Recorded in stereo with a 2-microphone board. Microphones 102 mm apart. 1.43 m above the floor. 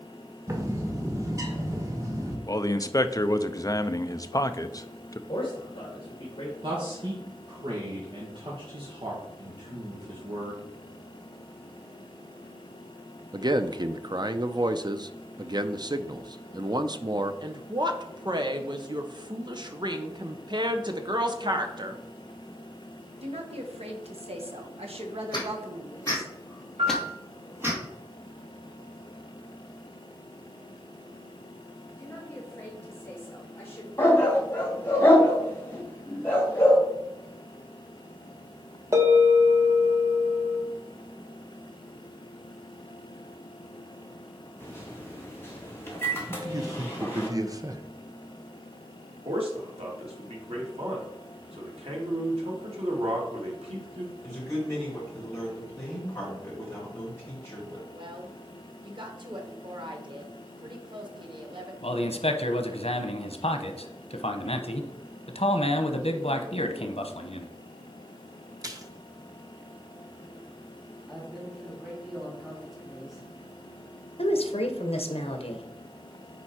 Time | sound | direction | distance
0.5 | a bird | 35° right (ahead or behind) | 1.7 m
2.5 | a man speaking | 35° left (ahead or behind) | 0.6 m
5.3 | a man speaking | 50° left (ahead or behind) | 2.5 m
6.6 | a man speaking | 55° right (ahead or behind) | 1.9 m
13.3 | a man speaking | 45° right (ahead or behind) | 0.5 m
17.4 | a woman speaking | 50° right (ahead or behind) | 1.0 m
23.2 | a woman speaking | 80° right | 1.4 m
25.3 | footsteps | 45° left (ahead or behind) | 2.5 m
26.8 | a piano | 75° right (ahead or behind) | 2.5 m
32.0 | a woman speaking | 20° left (ahead or behind) | 3.5 m
34.0 | a dog barking | 20° left (ahead or behind) | 2.5 m
38.9 | a bell | 30° right (ahead or behind) | 1.5 m
44.6 | a microwave | 25° left (ahead or behind) | 1.9 m
46.3 | a man speaking | 35° right (ahead or behind) | 0.8 m
49.2 | a man speaking | 70° right (ahead or behind) | 2.5 m
54.2 | a man speaking | 25° left (ahead or behind) | 5 m
57.9 | a woman speaking | 50° right (ahead or behind) | 1.5 m
61.8 | a man speaking | 80° left | 1.0 m
68.6 | a splash | 35° right (ahead or behind) | 0.8 m
71.1 | a man speaking | 5° right (ahead or behind) | 2.5 m
74.2 | a woman speaking | 75° left (ahead or behind) | 1.2 m